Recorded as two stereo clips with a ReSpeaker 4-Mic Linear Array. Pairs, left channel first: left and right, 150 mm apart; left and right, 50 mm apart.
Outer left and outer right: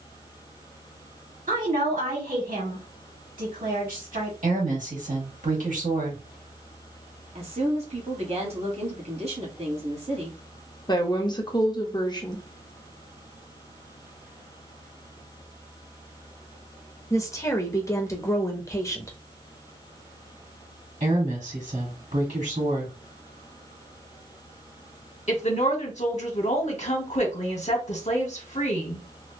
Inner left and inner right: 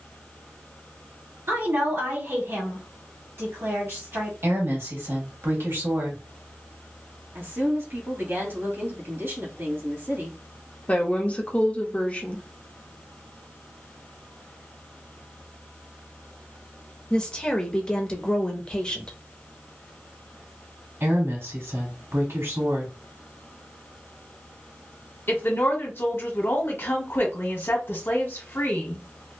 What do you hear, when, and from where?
1.5 s a woman speaking: 60° right (ahead or behind), 1.7 m
4.4 s a woman speaking: 65° right (ahead or behind), 1.7 m
7.3 s a woman speaking: 45° right (ahead or behind), 1.5 m
10.9 s a woman speaking: 30° left (ahead or behind), 1.0 m
17.1 s a woman speaking: 20° left (ahead or behind), 0.9 m
21.0 s a woman speaking: 60° right (ahead or behind), 1.8 m
25.3 s a woman speaking: 50° left (ahead or behind), 1.4 m